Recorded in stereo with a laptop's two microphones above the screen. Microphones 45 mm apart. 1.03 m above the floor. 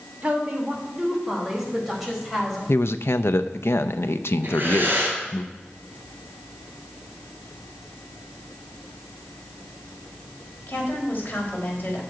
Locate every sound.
0.2 s a woman speaking: 30° right (ahead or behind), 2.5 m; by 2.6 s centre (ahead or behind), 5 m
2.7 s a man speaking: 75° left (ahead or behind), 0.5 m
4.4 s breathing: 55° right (ahead or behind), 5.5 m
10.7 s a woman speaking: 40° left (ahead or behind), 4 m